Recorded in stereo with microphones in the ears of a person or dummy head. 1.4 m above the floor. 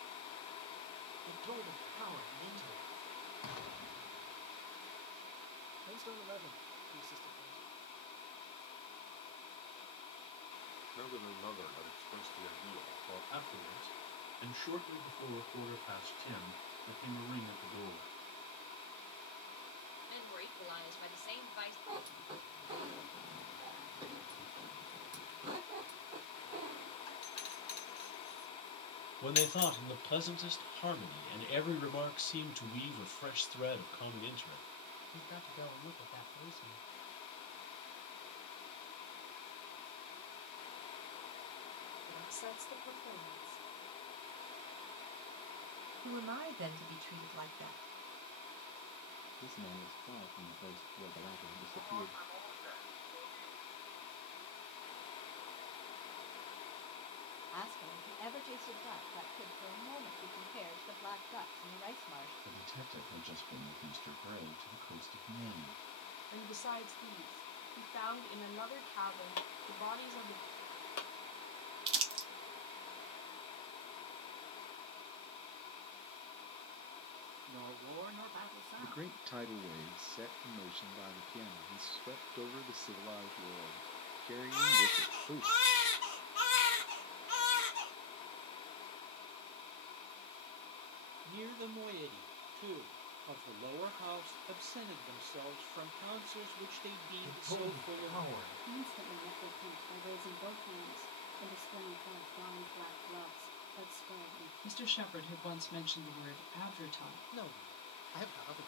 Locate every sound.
1.3 s a man speaking: 35° right (ahead or behind), 0.9 m
3.4 s an explosion: 75° left (ahead or behind), 1.2 m
5.9 s a man speaking: 15° right (ahead or behind), 0.7 m
10.9 s a man speaking: 35° left (ahead or behind), 0.6 m
13.3 s a man speaking: 25° left (ahead or behind), 1.2 m
20.1 s a woman speaking: 50° left (ahead or behind), 1.2 m
21.9 s a cat meowing: 30° right (ahead or behind), 1.6 m
25.7 s a cat meowing: 35° right (ahead or behind), 0.8 m
27.1 s a doorbell: 30° left (ahead or behind), 1.5 m
29.2 s a man speaking: 45° left (ahead or behind), 1.5 m
35.1 s a man speaking: 45° left (ahead or behind), 1.5 m
42.1 s a woman speaking: 50° left (ahead or behind), 1.2 m
46.0 s a woman speaking: 65° right (ahead or behind), 0.9 m
49.4 s a man speaking: 40° left (ahead or behind), 0.7 m
51.7 s a man speaking: 10° left (ahead or behind), 1.2 m
57.5 s a woman speaking: 10° left (ahead or behind), 0.8 m
62.5 s a man speaking: 40° right (ahead or behind), 1.3 m
66.3 s a woman speaking: 65° left (ahead or behind), 1.2 m
69.4 s chopping: 45° left (ahead or behind), 1.3 m
71.9 s crumpling: 25° right (ahead or behind), 0.5 m
77.5 s a man speaking: 50° right (ahead or behind), 0.6 m
78.8 s a man speaking: 5° right (ahead or behind), 0.5 m
84.5 s a baby crying: 60° left (ahead or behind), 1.1 m
91.2 s a man speaking: 50° right (ahead or behind), 0.6 m
97.2 s a man speaking: 60° right (ahead or behind), 0.9 m
98.7 s a woman speaking: 25° right (ahead or behind), 0.8 m
104.6 s a woman speaking: 60° left (ahead or behind), 1.3 m
107.3 s a man speaking: 85° left, 0.6 m